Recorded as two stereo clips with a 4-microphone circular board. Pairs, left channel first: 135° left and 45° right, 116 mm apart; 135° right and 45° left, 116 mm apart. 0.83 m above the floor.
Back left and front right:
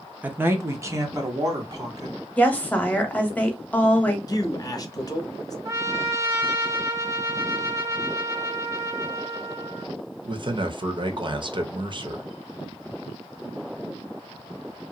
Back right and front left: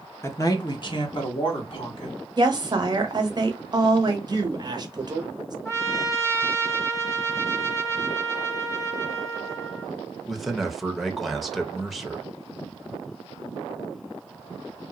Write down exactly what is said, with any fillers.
At night we camp at a water pocket. Yes, sire, as they always do, Ashputtel. With an effort, I glanced at Mercer.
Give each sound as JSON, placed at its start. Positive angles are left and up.
{"t": 0.2, "sound": "a man speaking", "azimuth_deg": -105, "distance_m": 0.6}
{"t": 2.4, "sound": "a woman speaking", "azimuth_deg": 65, "distance_m": 0.8}
{"t": 4.3, "sound": "a man speaking", "azimuth_deg": 85, "distance_m": 0.7}
{"t": 5.7, "sound": "a trumpet", "azimuth_deg": -85, "distance_m": 1.1}
{"t": 10.3, "sound": "a man speaking", "azimuth_deg": -45, "distance_m": 0.6}